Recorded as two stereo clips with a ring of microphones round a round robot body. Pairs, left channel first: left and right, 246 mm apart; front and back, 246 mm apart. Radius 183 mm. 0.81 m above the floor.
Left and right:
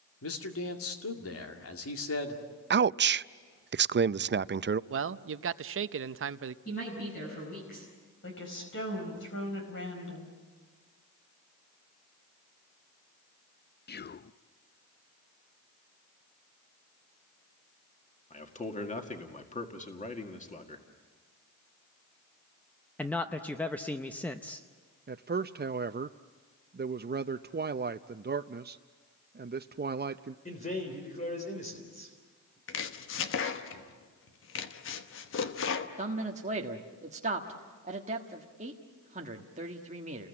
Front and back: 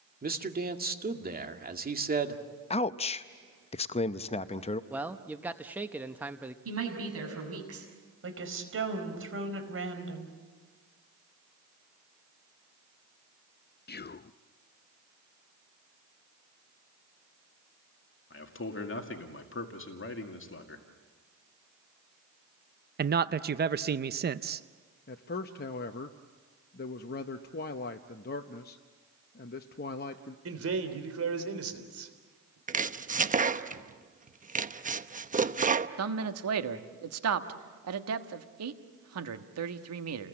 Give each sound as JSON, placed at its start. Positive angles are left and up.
{"t": 0.2, "sound": "a man speaking", "azimuth_deg": 125, "distance_m": 2.5}
{"t": 2.7, "sound": "a man speaking", "azimuth_deg": -60, "distance_m": 0.5}
{"t": 4.9, "sound": "a man speaking", "azimuth_deg": -100, "distance_m": 0.6}
{"t": 6.7, "sound": "a woman speaking", "azimuth_deg": 155, "distance_m": 6.5}
{"t": 8.2, "sound": "a woman speaking", "azimuth_deg": 145, "distance_m": 4.5}
{"t": 13.9, "sound": "whispering", "azimuth_deg": 45, "distance_m": 0.7}
{"t": 18.3, "sound": "a man speaking", "azimuth_deg": 30, "distance_m": 2.0}
{"t": 23.0, "sound": "a man speaking", "azimuth_deg": 170, "distance_m": 0.6}
{"t": 25.1, "sound": "a man speaking", "azimuth_deg": -45, "distance_m": 0.6}
{"t": 30.4, "sound": "a man speaking", "azimuth_deg": 160, "distance_m": 3.5}
{"t": 32.7, "sound": "chopping", "azimuth_deg": 125, "distance_m": 1.0}
{"t": 36.0, "sound": "a man speaking", "azimuth_deg": -155, "distance_m": 1.3}